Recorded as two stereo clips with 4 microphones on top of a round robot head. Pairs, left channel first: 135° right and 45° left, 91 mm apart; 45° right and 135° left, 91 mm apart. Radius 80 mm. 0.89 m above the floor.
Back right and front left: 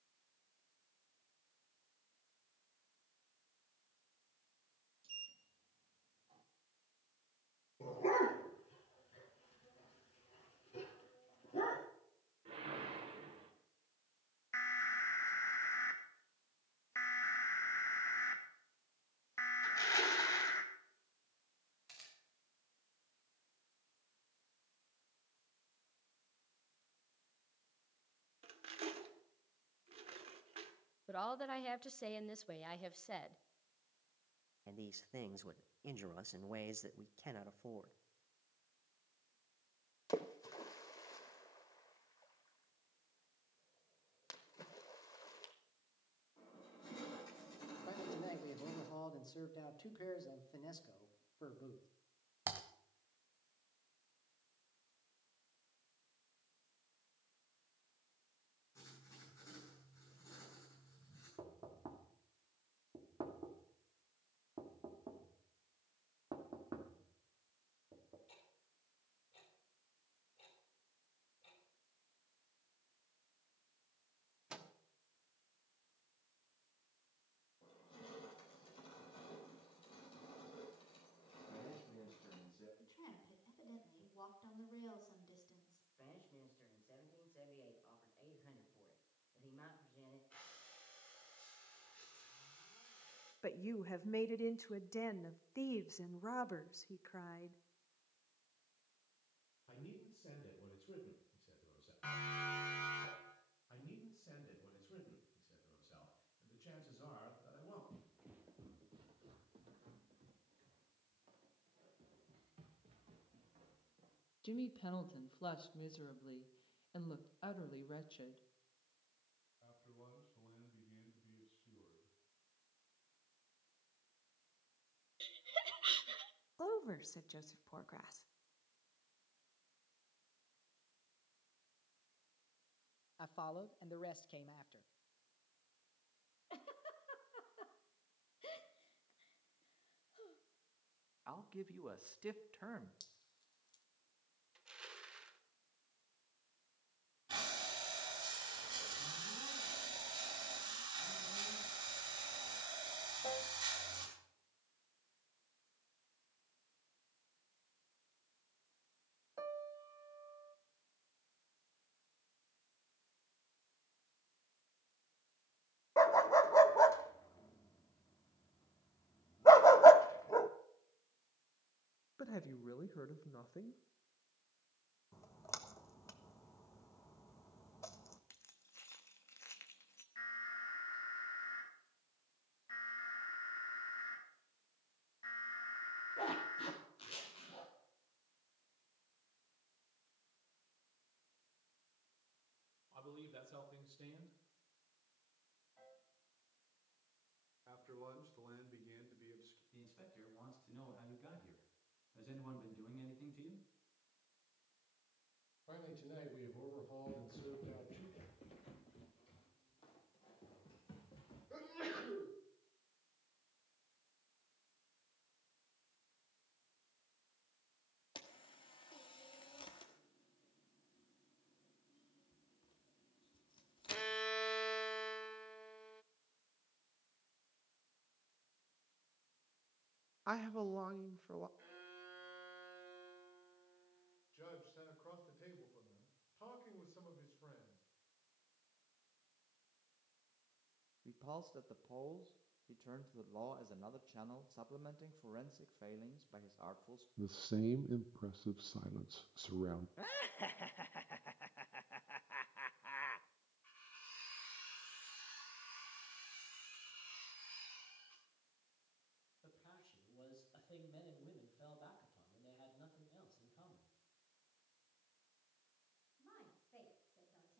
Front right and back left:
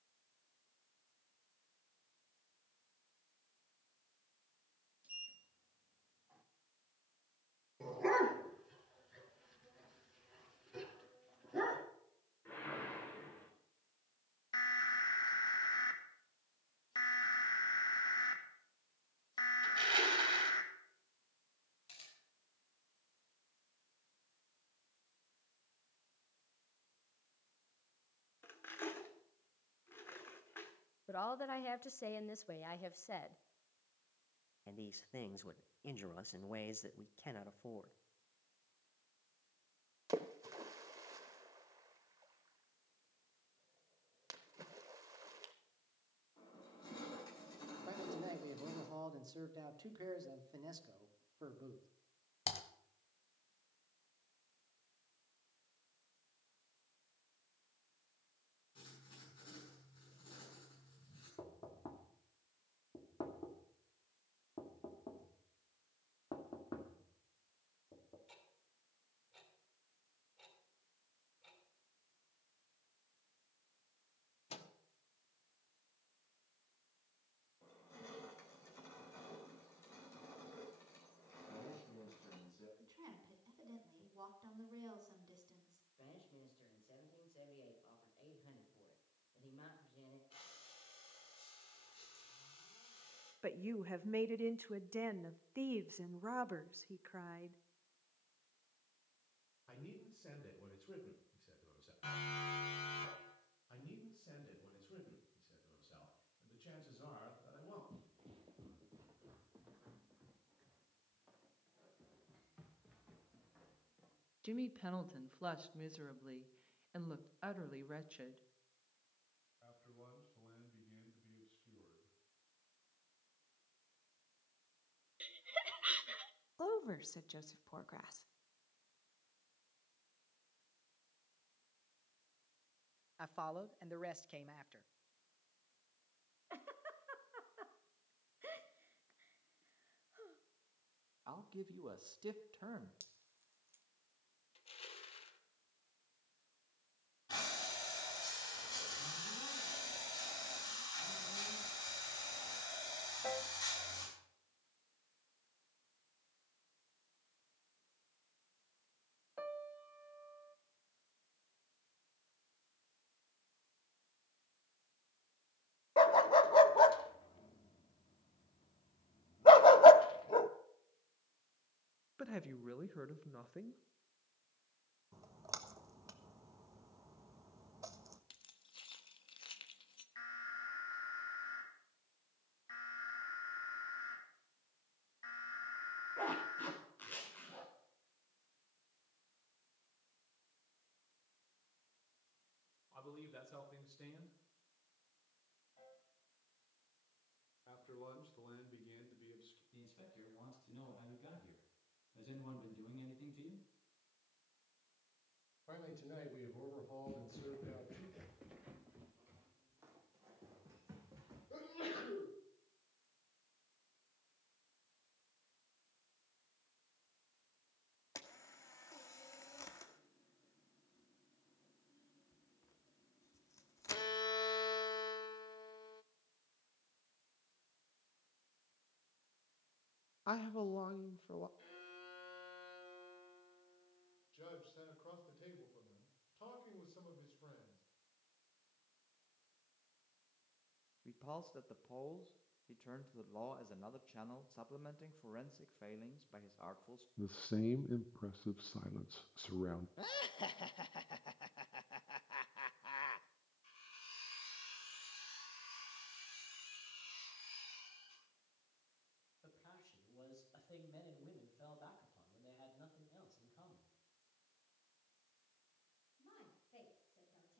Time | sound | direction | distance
5.0 | a sliding door | 60° left | 1.2 m
7.8 | a dog barking | 140° right | 4.5 m
12.4 | a whoosh | 25° left | 3 m
14.5 | an alarm | 75° right | 2.5 m
19.6 | crushing | 175° left | 3.5 m
21.9 | a camera shutter | 45° right | 6 m
28.4 | cutlery clinking | 25° left | 1.3 m
31.1 | a woman speaking | 60° right | 0.6 m
34.7 | a man speaking | 5° left | 0.7 m
40.1 | a splash | straight behind | 0.7 m
46.4 | crushing | 85° right | 9.5 m
47.9 | a man speaking | straight behind | 1.9 m
52.5 | typing on a keyboard | 25° right | 1.0 m
58.8 | writing | 75° right | 8 m
61.4 | knocking | straight ahead | 2 m
68.3 | ticking | 135° right | 5.5 m
74.5 | a microwave | 35° right | 1.2 m
77.6 | crushing | 105° right | 5 m
81.4 | a man speaking | 95° right | 7.5 m
82.8 | a woman speaking | 175° right | 5 m
86.0 | a man speaking | 65° right | 5 m
90.3 | breathing | 60° right | 4 m
93.4 | a woman speaking | 175° right | 0.9 m
99.7 | a man speaking | 120° right | 4 m
102.0 | a siren | 55° right | 9.5 m
103.7 | a man speaking | 80° right | 5 m
107.9 | footsteps | 145° left | 1.0 m
114.4 | a woman speaking | 150° right | 1.3 m
119.6 | a man speaking | 125° right | 6.5 m
125.2 | laughter | 60° left | 0.6 m
126.6 | a woman speaking | 90° right | 0.7 m
133.2 | a man speaking | 145° right | 0.5 m
136.5 | a giggle | 160° right | 0.6 m
141.3 | a man speaking | 120° left | 1.2 m
143.0 | dripping | 165° right | 0.8 m
144.6 | crushing | 35° right | 1.2 m
147.3 | breathing | straight ahead | 5.5 m
153.2 | a piano | 115° right | 1.3 m
159.4 | a piano | 75° left | 0.9 m
166.0 | a dog barking | 75° right | 0.5 m
172.2 | a woman speaking | 145° right | 0.9 m
175.1 | a splash | 175° left | 1.4 m
178.3 | keys jangling | 70° right | 1.1 m
180.2 | an alarm | 90° right | 7 m
186.2 | a zipper | 115° right | 4.5 m
192.9 | a man speaking | 40° left | 3.5 m
195.8 | a piano | 50° right | 7 m
197.7 | a man speaking | 10° right | 2.5 m
199.7 | a man speaking | 55° right | 7.5 m
205.7 | a man speaking | 100° right | 6 m
207.1 | footsteps | 55° right | 1.1 m
211.5 | a sneeze | 50° right | 5 m
218.2 | a camera shutter | 100° right | 1.4 m
223.9 | a violin | 55° right | 0.6 m
230.3 | a woman speaking | 40° right | 0.7 m
231.6 | a violin | 25° right | 5 m
234.3 | a man speaking | 70° right | 4.5 m
241.1 | a man speaking | 35° left | 0.8 m
247.2 | a man speaking | 30° left | 0.5 m
250.0 | laughter | 70° right | 0.6 m
253.6 | cutlery clinking | 60° right | 6.5 m
259.4 | a man speaking | 95° right | 5.5 m
266.2 | a woman speaking | 65° right | 5.5 m